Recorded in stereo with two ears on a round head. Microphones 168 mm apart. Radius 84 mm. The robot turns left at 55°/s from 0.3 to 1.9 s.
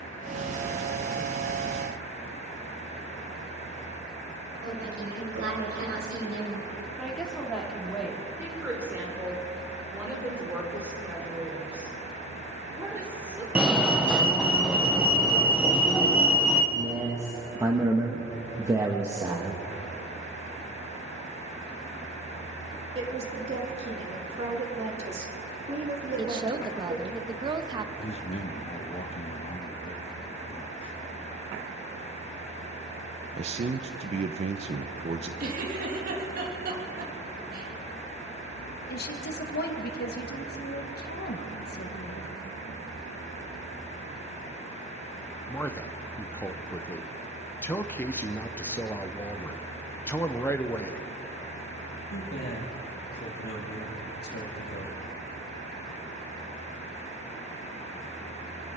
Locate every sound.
4.6 s a woman speaking: 55° right (ahead or behind), 5.5 m
7.0 s a woman speaking: 5° left (ahead or behind), 2.5 m
8.4 s a woman speaking: 10° right (ahead or behind), 4 m
13.6 s a fire alarm: 5° right (ahead or behind), 1.6 m
16.7 s a man speaking: 15° right (ahead or behind), 1.4 m
22.9 s a woman speaking: 35° right (ahead or behind), 3 m
26.2 s a woman speaking: 25° right (ahead or behind), 0.9 m
28.0 s a man speaking: 30° left (ahead or behind), 0.8 m
33.4 s a man speaking: 35° right (ahead or behind), 0.7 m
35.4 s a giggle: 50° right (ahead or behind), 2.5 m
38.9 s a woman speaking: 55° left (ahead or behind), 1.7 m
45.5 s a man speaking: 10° left (ahead or behind), 0.7 m
52.1 s a man speaking: 55° left (ahead or behind), 3 m